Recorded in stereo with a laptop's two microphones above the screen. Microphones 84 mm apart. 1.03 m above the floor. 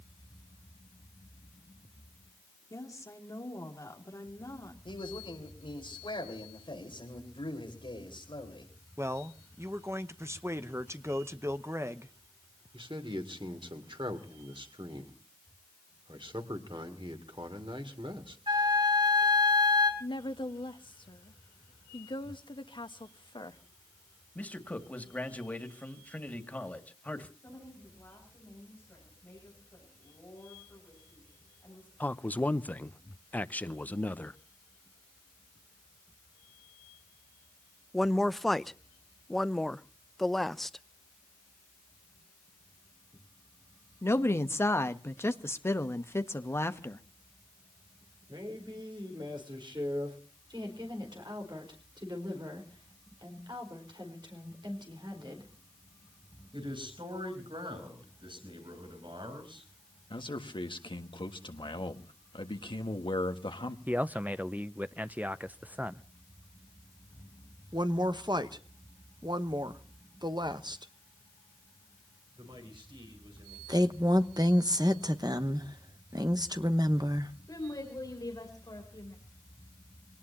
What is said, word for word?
Yes, I know all that, but I'm not. He was looking me squarely in the face and withdrew his gaze slowly. Well, you were going to persuade her to go to Bill Gregg. He said he had seen some trout in the stream. By supper time, he had caught a nice mess. Nevertheless, sir, he goes to the castle first. Mister Cook was graduated from Trinity College, Hartford. Talk was one thing, action was another. One more fight. One more. The last. Nobody inside, but just the spittle and fits of laughter. Maybe, Master Sheriff. She had given it to Albert to deliver, and Albert had returned empty-handed. It is storied ground, this neighborhood of ours. As her face came close to my own, I became aware of the hump. He also made a league with Antiochus the son. One more fight. One more. The last. The mighty steed was in the... They'd want things said to them. Things to remember.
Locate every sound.
2.7 s a woman speaking: 40° left (ahead or behind), 2.5 m
4.8 s a man speaking: 75° left (ahead or behind), 4.5 m
9.0 s a man speaking: 30° right (ahead or behind), 0.8 m
12.7 s a man speaking: 75° right (ahead or behind), 2.5 m
18.5 s a flute: 85° right, 5 m
20.0 s a woman speaking: 70° left (ahead or behind), 1.4 m
24.4 s a man speaking: 15° left (ahead or behind), 2.0 m
27.4 s a woman speaking: 25° left (ahead or behind), 7.5 m
32.0 s a man speaking: 20° left (ahead or behind), 0.7 m
37.9 s a woman speaking: 5° left (ahead or behind), 0.7 m
44.0 s a woman speaking: 30° left (ahead or behind), 0.9 m
48.3 s a man speaking: 65° right (ahead or behind), 4.5 m
50.5 s a woman speaking: 65° right (ahead or behind), 4.5 m
56.5 s a man speaking: 75° right (ahead or behind), 9.5 m
60.1 s a man speaking: 75° left (ahead or behind), 1.5 m
63.9 s a man speaking: 15° right (ahead or behind), 0.5 m
67.7 s a woman speaking: 55° right (ahead or behind), 1.0 m
72.4 s a man speaking: 70° right (ahead or behind), 5.5 m
73.7 s a woman speaking: 50° right (ahead or behind), 1.1 m
77.5 s a woman speaking: 45° left (ahead or behind), 3.5 m